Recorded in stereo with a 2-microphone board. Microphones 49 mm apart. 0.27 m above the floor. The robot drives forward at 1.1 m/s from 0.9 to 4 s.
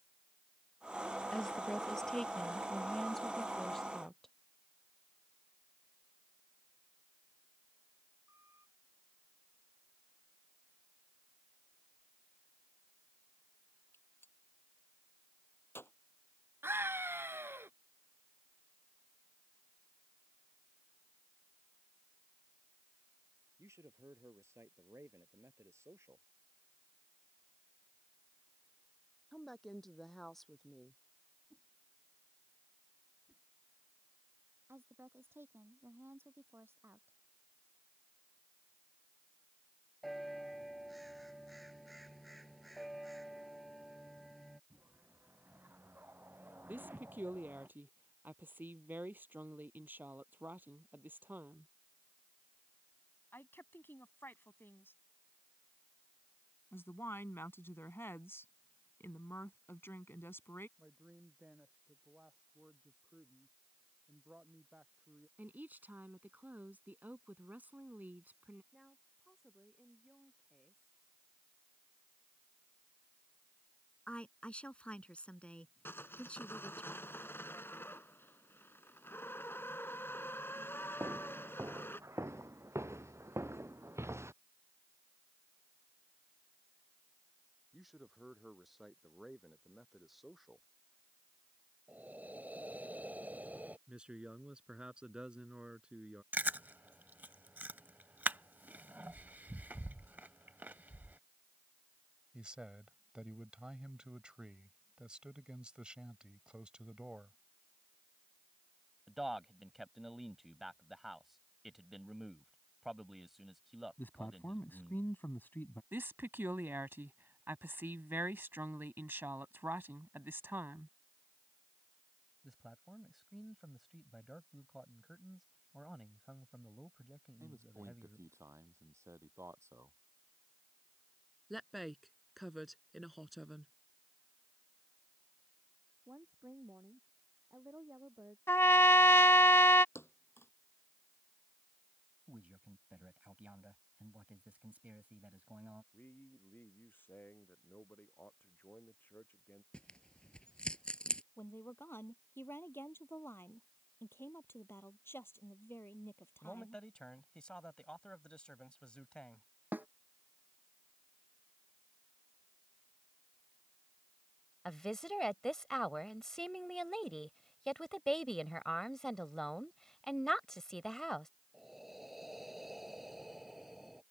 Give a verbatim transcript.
As the breath is taken, your hands will be forced out. You should have heard her recite The Raven at the Methodist Social. Come back into the house with me. As the breath is taken, your hands will be forced out. This peculiarity I perceive very strongly in Charlotte's writing at this time. I kept thinking of frightful things. As the wine mounted to their heads, in the mirth of drink and desperation, my dream banished at the last words of Prudence and brought me back to reality. And each time at the close, the oak with rustling leaves pronounced. Now, possibly in your case. I, I shall find her someday. Then she will return. You should have heard her recite The Raven at the Methodist Social. Mister Young was perhaps a dozen or two yards. He said that he would tie him to a tree that stood against the shanty close to the door. The dog had been kept in a lean-to back of the house. It had been removed, probably as soon as Keelup. This platform is screened from the street by... This peculiarity I perceive very strongly in Charlotte's writing at this time. This platform is screened from the street by dark blue cotton curtains or awnings hung from the low projecting eaves of the heavy roof. He blinked a few times and said he thought so. Let bake, covered in a hot oven. One spring morning, a little yellow bird... Who is your confederate out yonder, and what is this conspiracy that is going on? We leave you saying that nobody ought to join the church against... When they were gone, he ran again to the line, and came up to the battle just in the very nick of time. The moment that he turned, he saw that the author of the disturbance was Zhu Tang. A visitor at this hour, and seemingly a lady, yet with a baby in her arms and alone, and not to see the house.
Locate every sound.
1.3 s a woman speaking: 15° left (ahead or behind); by 4.3 s 10° left (ahead or behind)
8.3 s a squeak: 85° right
13.9 s a gunshot: 55° left (ahead or behind)
16.6 s a scream: 55° right (ahead or behind)
23.6 s a man speaking: 75° right (ahead or behind)
29.3 s a woman speaking: 5° left (ahead or behind)
31.5 s a whoosh: centre (ahead or behind)
34.7 s a woman speaking: 55° right (ahead or behind)
40.0 s a bell: centre (ahead or behind)
44.7 s a whoosh: 45° right (ahead or behind)
46.7 s a woman speaking: 45° right (ahead or behind)
53.3 s a woman speaking: 50° left (ahead or behind)
56.7 s a woman speaking: 55° left (ahead or behind)
60.8 s a man speaking: 20° right (ahead or behind)
65.4 s a woman speaking: 40° right (ahead or behind)
68.7 s a woman speaking: 5° right (ahead or behind)
74.1 s a woman speaking: 25° left (ahead or behind)
75.8 s sawing: 55° left (ahead or behind)
81.0 s footsteps: 80° right; by 84.3 s 70° right (ahead or behind)
87.7 s a man speaking: 5° right (ahead or behind)
91.9 s breathing: 35° right (ahead or behind)
93.9 s a man speaking: 20° right (ahead or behind)
96.3 s chewing: 40° right (ahead or behind)
102.3 s a man speaking: 20° right (ahead or behind)
109.1 s a man speaking: centre (ahead or behind)
114.0 s a man speaking: 45° left (ahead or behind)
115.9 s a woman speaking: 50° right (ahead or behind)
122.4 s a man speaking: centre (ahead or behind)
127.4 s a man speaking: 80° right
131.5 s a woman speaking: centre (ahead or behind)
136.1 s a woman speaking: 55° right (ahead or behind)
138.5 s a trumpet: 60° left (ahead or behind)
139.9 s a thud: 60° left (ahead or behind)
142.3 s a man speaking: 35° right (ahead or behind)
145.9 s a man speaking: 45° left (ahead or behind)
149.7 s tearing paper: 20° left (ahead or behind)
151.4 s a woman speaking: 55° left (ahead or behind)
156.4 s a man speaking: 20° left (ahead or behind)
159.7 s a snare drum: 40° right (ahead or behind)
164.7 s a woman speaking: 10° left (ahead or behind)
171.5 s breathing: 5° right (ahead or behind)